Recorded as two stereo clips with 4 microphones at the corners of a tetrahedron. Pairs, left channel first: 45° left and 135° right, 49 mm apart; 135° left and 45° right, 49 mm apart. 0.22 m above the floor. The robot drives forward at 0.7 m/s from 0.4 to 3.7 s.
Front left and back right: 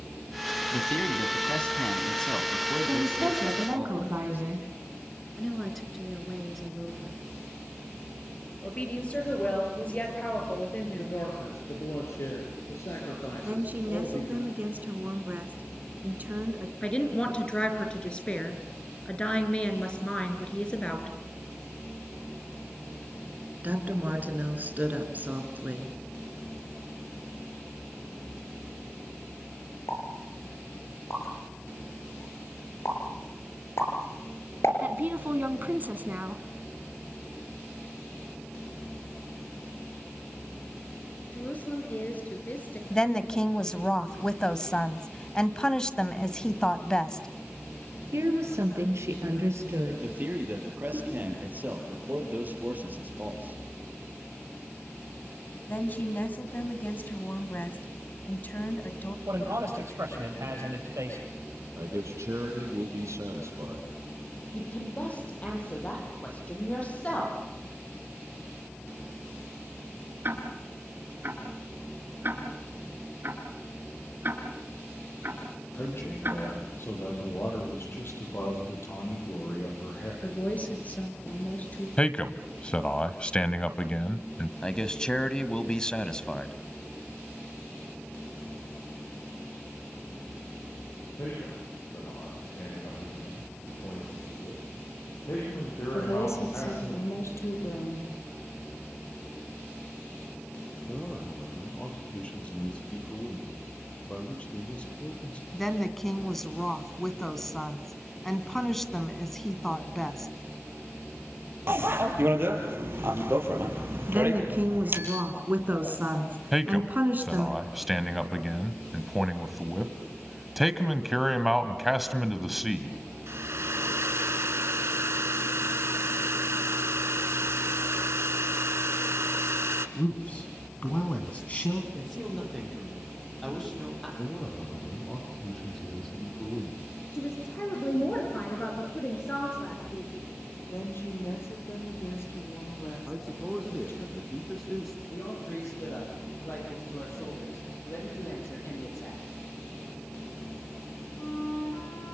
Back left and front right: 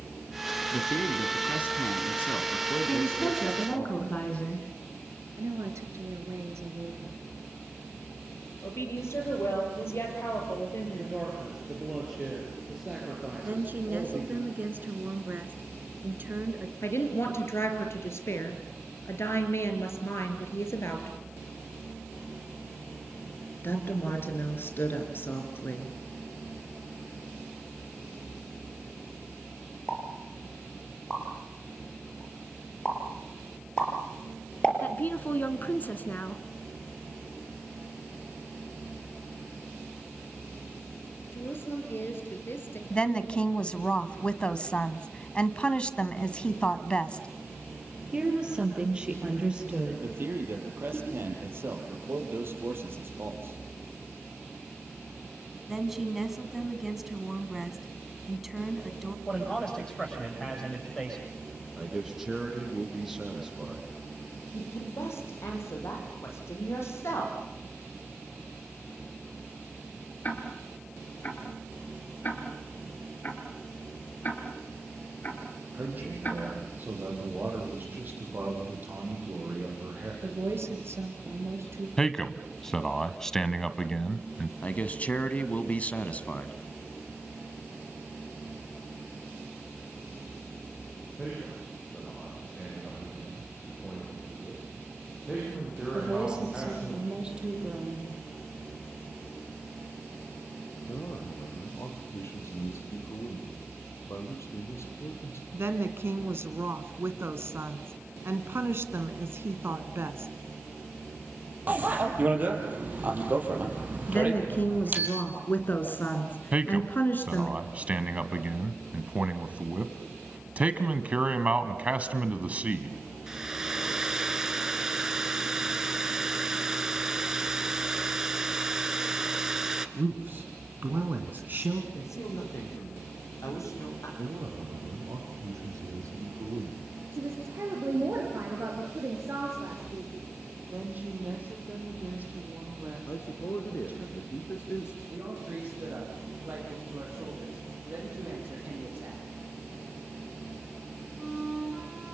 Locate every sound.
0.7 s a man speaking: 80° left, 2 m; by 3.9 s 145° left, 3 m
2.9 s a woman speaking: 165° right, 2 m; by 4.6 s 170° right, 2.5 m
5.4 s a woman speaking: 45° right, 3.5 m
8.6 s a woman speaking: 105° left, 5.5 m
10.9 s a man speaking: 35° left, 4.5 m
13.4 s a woman speaking: 85° right, 2.5 m
16.8 s a woman speaking: 110° left, 4 m
23.6 s a woman speaking: 175° left, 3.5 m
29.9 s a pop: 65° left, 5 m
34.8 s a woman speaking: straight behind, 1.7 m
41.3 s a woman speaking: 95° left, 3.5 m
42.9 s a woman speaking: 100° left, 1.2 m
48.1 s a woman speaking: 115° right, 6 m
50.0 s a man speaking: 85° right, 5 m
55.7 s a woman speaking: 40° left, 1.9 m
59.3 s a man speaking: 145° right, 8 m
61.8 s a man speaking: 130° right, 7.5 m
64.5 s a woman speaking: 105° left, 8 m
70.2 s ticking: 175° right, 3.5 m
75.7 s a man speaking: 10° left, 8.5 m
80.2 s a woman speaking: 10° right, 4.5 m
82.0 s a man speaking: 75° left, 1.1 m
84.6 s a man speaking: 105° left, 1.3 m
91.2 s a man speaking: 60° left, 9.5 m
95.9 s a woman speaking: 30° left, 6 m
100.9 s a man speaking: 110° left, 5 m
105.5 s a woman speaking: 40° right, 1.9 m
111.7 s a bicycle bell: 100° right, 4 m
114.1 s a woman speaking: straight behind, 2 m
116.5 s a man speaking: 55° right, 1.7 m
123.3 s a hair dryer: 120° right, 1.2 m
130.0 s a man speaking: 10° right, 2.5 m
131.9 s a man speaking: 130° left, 9.5 m
134.2 s a man speaking: 35° right, 6.5 m
137.1 s a woman speaking: 5° right, 4 m
140.7 s a woman speaking: 10° left, 6 m
143.1 s a man speaking: 135° left, 2.5 m
145.1 s a man speaking: 15° left, 9.5 m
151.2 s a flute: 50° left, 9.5 m